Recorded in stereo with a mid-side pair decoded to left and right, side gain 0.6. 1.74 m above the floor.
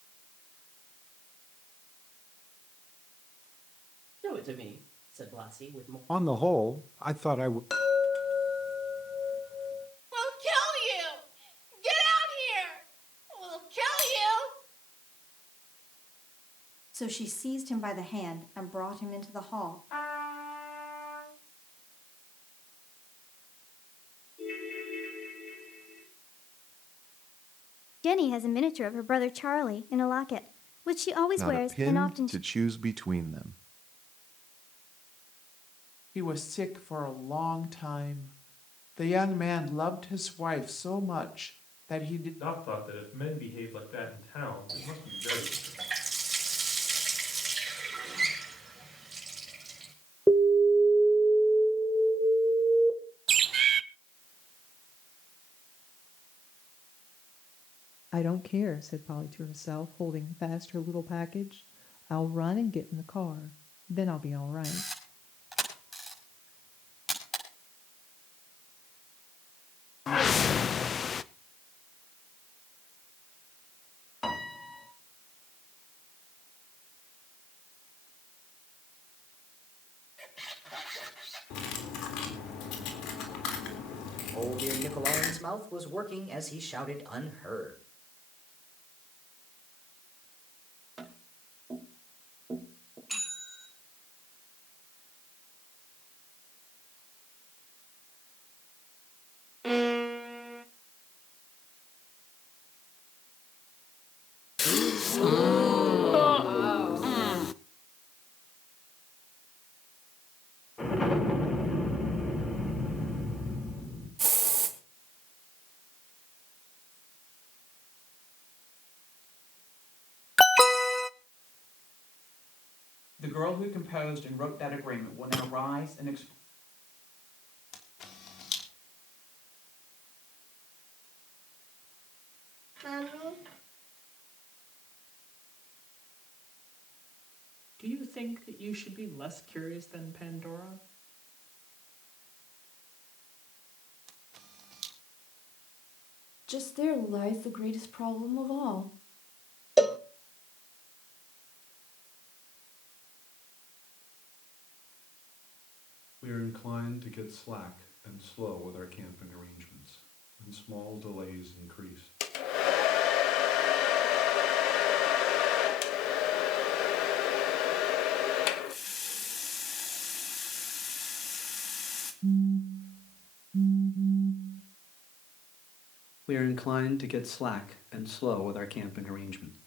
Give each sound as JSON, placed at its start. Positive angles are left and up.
{"t": 4.2, "sound": "a woman speaking", "azimuth_deg": -30, "distance_m": 3.5}
{"t": 6.1, "sound": "a man speaking", "azimuth_deg": 0, "distance_m": 0.8}
{"t": 7.7, "sound": "a chime", "azimuth_deg": 35, "distance_m": 2.5}
{"t": 10.1, "sound": "a shout", "azimuth_deg": -15, "distance_m": 7.5}
{"t": 14.0, "sound": "breaking glass", "azimuth_deg": 35, "distance_m": 4.5}
{"t": 16.9, "sound": "a woman speaking", "azimuth_deg": 10, "distance_m": 3.0}
{"t": 19.9, "sound": "a trumpet", "azimuth_deg": 65, "distance_m": 8.0}
{"t": 24.4, "sound": "a ringtone", "azimuth_deg": 35, "distance_m": 4.5}
{"t": 28.0, "sound": "a woman speaking", "azimuth_deg": 50, "distance_m": 0.7}
{"t": 31.4, "sound": "a man speaking", "azimuth_deg": -25, "distance_m": 0.6}
{"t": 36.1, "sound": "a woman speaking", "azimuth_deg": 30, "distance_m": 2.0}
{"t": 42.4, "sound": "a man speaking", "azimuth_deg": 60, "distance_m": 8.0}
{"t": 44.7, "sound": "a running tap", "azimuth_deg": -25, "distance_m": 6.5}
{"t": 50.3, "sound": "an alarm", "azimuth_deg": -5, "distance_m": 3.0}
{"t": 53.3, "sound": "a bird", "azimuth_deg": -45, "distance_m": 0.7}
{"t": 58.1, "sound": "a woman speaking", "azimuth_deg": 35, "distance_m": 0.6}
{"t": 64.6, "sound": "a camera shutter", "azimuth_deg": 15, "distance_m": 6.0}
{"t": 70.1, "sound": "a whoosh", "azimuth_deg": 40, "distance_m": 0.7}
{"t": 74.2, "sound": "a piano", "azimuth_deg": 20, "distance_m": 3.5}
{"t": 80.2, "sound": "a squeak", "azimuth_deg": 10, "distance_m": 5.5}
{"t": 81.5, "sound": "cutlery clinking", "azimuth_deg": 70, "distance_m": 3.5}
{"t": 84.3, "sound": "a man speaking", "azimuth_deg": 0, "distance_m": 6.0}
{"t": 91.0, "sound": "tapping", "azimuth_deg": -20, "distance_m": 4.5}
{"t": 93.1, "sound": "a bell", "azimuth_deg": 0, "distance_m": 4.0}
{"t": 99.6, "sound": "a violin", "azimuth_deg": -5, "distance_m": 0.9}
{"t": 104.6, "sound": "a gasp", "azimuth_deg": 35, "distance_m": 0.6}
{"t": 110.8, "sound": "an explosion", "azimuth_deg": 30, "distance_m": 7.0}
{"t": 114.2, "sound": "a hiss", "azimuth_deg": -35, "distance_m": 2.5}
{"t": 120.4, "sound": "an alarm", "azimuth_deg": 5, "distance_m": 0.5}
{"t": 123.2, "sound": "a woman speaking", "azimuth_deg": 50, "distance_m": 7.0}
{"t": 125.3, "sound": "breaking glass", "azimuth_deg": 15, "distance_m": 6.0}
{"t": 127.7, "sound": "a camera shutter", "azimuth_deg": 55, "distance_m": 3.0}
{"t": 132.8, "sound": "a child speaking", "azimuth_deg": -35, "distance_m": 2.0}
{"t": 137.8, "sound": "a woman speaking", "azimuth_deg": -10, "distance_m": 4.5}
{"t": 144.1, "sound": "a camera shutter", "azimuth_deg": -45, "distance_m": 1.7}
{"t": 146.5, "sound": "a woman speaking", "azimuth_deg": 65, "distance_m": 2.0}
{"t": 149.8, "sound": "a cowbell", "azimuth_deg": -10, "distance_m": 1.3}
{"t": 156.2, "sound": "a man speaking", "azimuth_deg": 55, "distance_m": 4.0}
{"t": 162.2, "sound": "a hair dryer", "azimuth_deg": 70, "distance_m": 1.0}
{"t": 168.7, "sound": "a running tap", "azimuth_deg": 45, "distance_m": 2.5}
{"t": 172.2, "sound": "a phone buzzing", "azimuth_deg": -25, "distance_m": 1.8}
{"t": 176.3, "sound": "a man speaking", "azimuth_deg": 55, "distance_m": 2.0}